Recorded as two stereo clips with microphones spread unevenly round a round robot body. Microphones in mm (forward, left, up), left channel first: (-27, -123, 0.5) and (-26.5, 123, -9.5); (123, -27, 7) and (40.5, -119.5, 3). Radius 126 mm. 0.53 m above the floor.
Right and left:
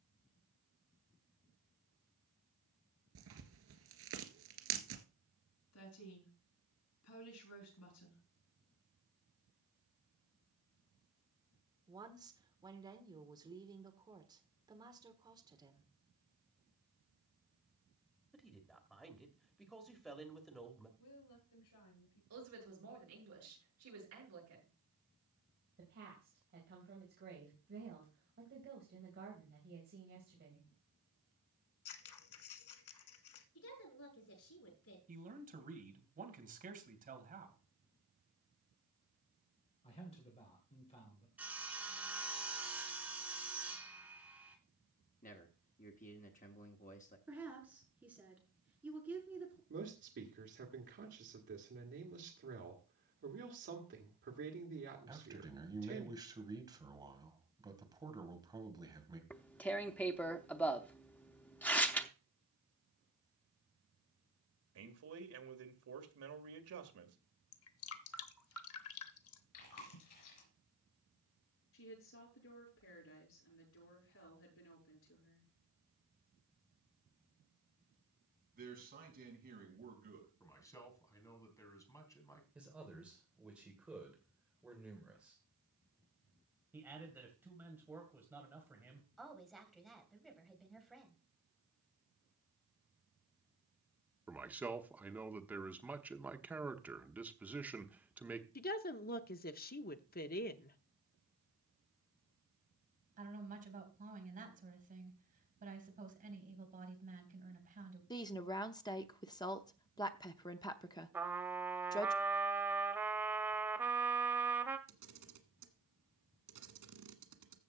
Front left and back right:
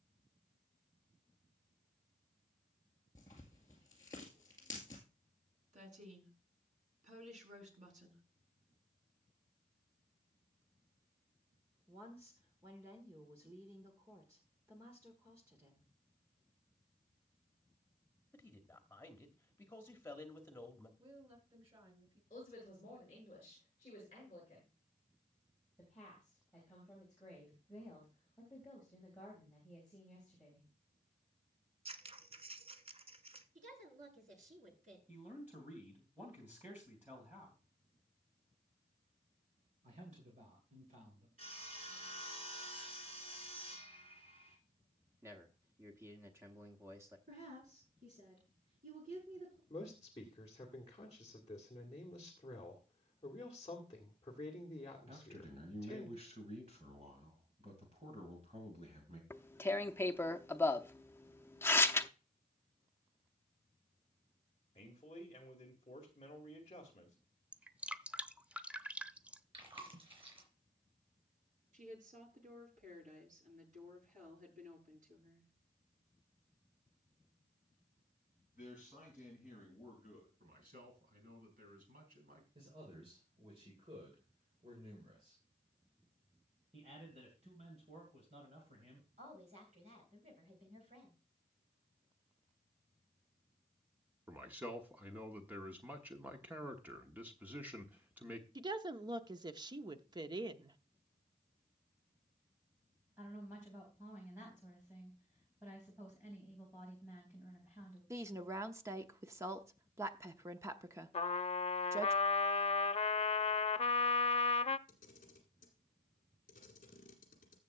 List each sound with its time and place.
3.1 s tearing paper: 125° left, 1.6 m
5.7 s a woman speaking: 115° right, 6 m
11.9 s a woman speaking: 160° left, 1.4 m
18.3 s a man speaking: straight ahead, 1.3 m
21.0 s a woman speaking: 90° right, 6 m
22.3 s a woman speaking: 115° left, 7.5 m
25.8 s a woman speaking: 135° left, 3.5 m
31.9 s scissors: 90° right, 1.2 m
33.5 s a woman speaking: 120° right, 8 m
35.1 s a man speaking: 145° left, 3 m
39.8 s a man speaking: 155° right, 3 m
41.4 s sawing: 175° left, 2.5 m
45.2 s a man speaking: 100° right, 1.3 m
47.3 s a woman speaking: 175° left, 5.5 m
49.7 s a man speaking: 100° left, 1.8 m
55.1 s a man speaking: 165° left, 2.5 m
59.3 s tearing paper: 10° right, 0.6 m
64.8 s a man speaking: 110° left, 2 m
67.5 s dripping: 50° right, 0.9 m
69.5 s chewing: 85° right, 4.5 m
71.7 s a woman speaking: 120° right, 8.5 m
78.5 s a man speaking: 145° left, 5.5 m
80.4 s a man speaking: 165° right, 3.5 m
82.5 s a man speaking: 175° left, 2.5 m
86.7 s a man speaking: 170° left, 2.5 m
89.2 s a woman speaking: straight behind, 3.5 m
94.3 s a man speaking: 165° left, 1.0 m
98.5 s a woman speaking: 115° right, 0.7 m
103.2 s a woman speaking: 145° left, 3.5 m
108.1 s a woman speaking: 145° right, 0.7 m
111.1 s a trumpet: 5° left, 0.6 m
114.9 s a camera shutter: 100° left, 1.7 m